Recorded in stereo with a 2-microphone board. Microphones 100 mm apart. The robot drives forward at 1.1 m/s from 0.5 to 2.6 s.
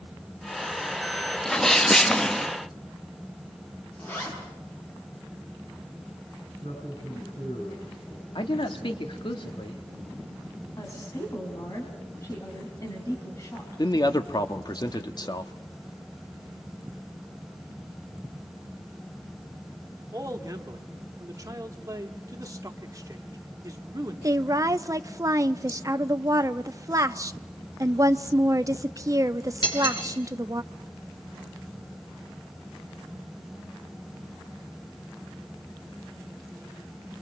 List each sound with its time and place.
1.4 s a sneeze: 5° left (ahead or behind), 1.2 m
4.0 s a zipper: 20° left (ahead or behind), 6 m
6.6 s a man speaking: 50° left (ahead or behind), 6.5 m
8.3 s a man speaking: 55° left (ahead or behind), 1.6 m
10.8 s a woman speaking: 30° left (ahead or behind), 4.5 m
13.8 s a man speaking: 40° left (ahead or behind), 1.1 m
20.1 s a man speaking: 35° right (ahead or behind), 1.3 m
24.2 s a woman speaking: 35° right (ahead or behind), 0.6 m
29.6 s cutlery clinking: 50° left (ahead or behind), 6.5 m